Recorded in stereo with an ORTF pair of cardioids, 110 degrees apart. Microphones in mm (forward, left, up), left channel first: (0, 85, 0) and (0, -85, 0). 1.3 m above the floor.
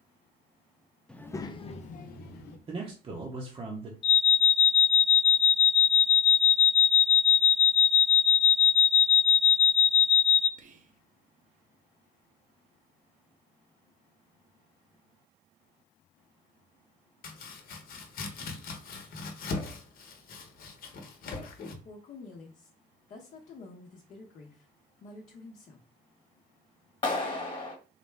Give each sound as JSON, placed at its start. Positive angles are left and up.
{"t": 1.1, "sound": "a child speaking", "azimuth_deg": 5, "distance_m": 0.7}
{"t": 2.7, "sound": "a man speaking", "azimuth_deg": -35, "distance_m": 0.9}
{"t": 4.0, "sound": "an alarm", "azimuth_deg": 30, "distance_m": 1.4}
{"t": 10.6, "sound": "whispering", "azimuth_deg": -45, "distance_m": 0.7}
{"t": 17.2, "sound": "chopping", "azimuth_deg": 55, "distance_m": 1.0}
{"t": 21.9, "sound": "a woman speaking", "azimuth_deg": 45, "distance_m": 0.8}
{"t": 27.0, "sound": "a clap", "azimuth_deg": 30, "distance_m": 1.4}